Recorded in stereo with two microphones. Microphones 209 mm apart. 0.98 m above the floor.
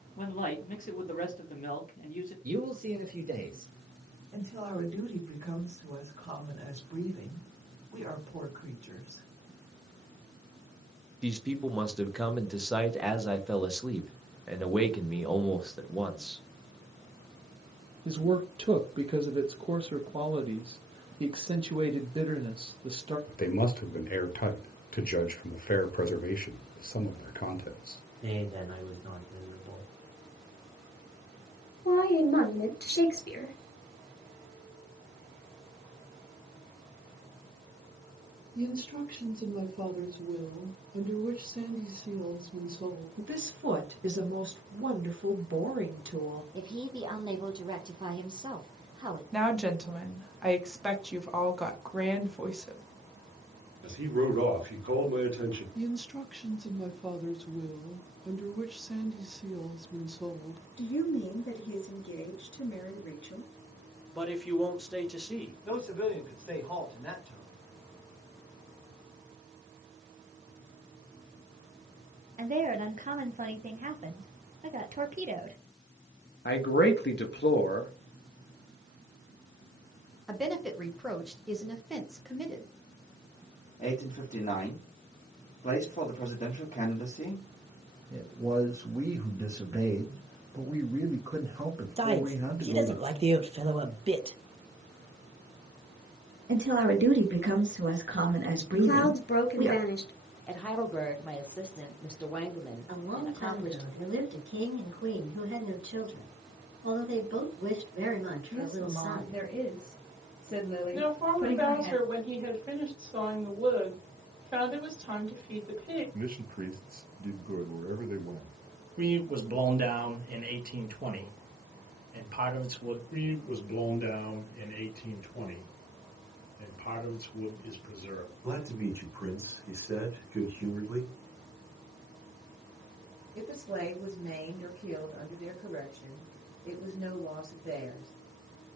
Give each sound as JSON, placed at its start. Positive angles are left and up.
{"t": 0.2, "sound": "a man speaking", "side_deg": 40, "distance_m": 1.2}
{"t": 2.4, "sound": "a man speaking", "side_deg": -45, "distance_m": 1.0}
{"t": 4.3, "sound": "a woman speaking", "side_deg": -35, "distance_m": 1.4}
{"t": 11.2, "sound": "a man speaking", "side_deg": -5, "distance_m": 0.7}
{"t": 18.1, "sound": "a man speaking", "side_deg": -25, "distance_m": 0.5}
{"t": 23.3, "sound": "a man speaking", "side_deg": 45, "distance_m": 0.7}
{"t": 28.2, "sound": "a man speaking", "side_deg": -30, "distance_m": 1.3}
{"t": 31.9, "sound": "a woman speaking", "side_deg": 55, "distance_m": 1.0}
{"t": 38.5, "sound": "a woman speaking", "side_deg": -45, "distance_m": 1.2}
{"t": 43.2, "sound": "a woman speaking", "side_deg": -65, "distance_m": 1.0}
{"t": 46.5, "sound": "a woman speaking", "side_deg": -20, "distance_m": 0.8}
{"t": 49.3, "sound": "a woman speaking", "side_deg": 0, "distance_m": 0.8}
{"t": 53.8, "sound": "a man speaking", "side_deg": -70, "distance_m": 1.5}
{"t": 55.8, "sound": "a woman speaking", "side_deg": 0, "distance_m": 0.7}
{"t": 60.8, "sound": "a woman speaking", "side_deg": 70, "distance_m": 1.3}
{"t": 64.1, "sound": "a man speaking", "side_deg": 0, "distance_m": 1.0}
{"t": 65.6, "sound": "a man speaking", "side_deg": 0, "distance_m": 1.9}
{"t": 72.4, "sound": "a woman speaking", "side_deg": -40, "distance_m": 0.6}
{"t": 76.5, "sound": "a man speaking", "side_deg": 60, "distance_m": 0.8}
{"t": 80.3, "sound": "a woman speaking", "side_deg": 0, "distance_m": 0.9}
{"t": 83.8, "sound": "a man speaking", "side_deg": 35, "distance_m": 1.1}
{"t": 88.1, "sound": "a man speaking", "side_deg": -15, "distance_m": 0.8}
{"t": 92.0, "sound": "a man speaking", "side_deg": -30, "distance_m": 0.5}
{"t": 96.5, "sound": "a woman speaking", "side_deg": -65, "distance_m": 1.1}
{"t": 98.7, "sound": "a woman speaking", "side_deg": 55, "distance_m": 0.7}
{"t": 100.5, "sound": "a woman speaking", "side_deg": 5, "distance_m": 0.9}
{"t": 102.9, "sound": "a woman speaking", "side_deg": -75, "distance_m": 1.6}
{"t": 108.5, "sound": "a woman speaking", "side_deg": -25, "distance_m": 1.3}
{"t": 110.9, "sound": "a woman speaking", "side_deg": -10, "distance_m": 1.8}
{"t": 116.1, "sound": "a man speaking", "side_deg": -45, "distance_m": 0.8}
{"t": 119.0, "sound": "a man speaking", "side_deg": -50, "distance_m": 0.9}
{"t": 123.1, "sound": "a man speaking", "side_deg": 50, "distance_m": 1.3}
{"t": 128.4, "sound": "a man speaking", "side_deg": -10, "distance_m": 2.0}
{"t": 133.3, "sound": "a woman speaking", "side_deg": -40, "distance_m": 1.3}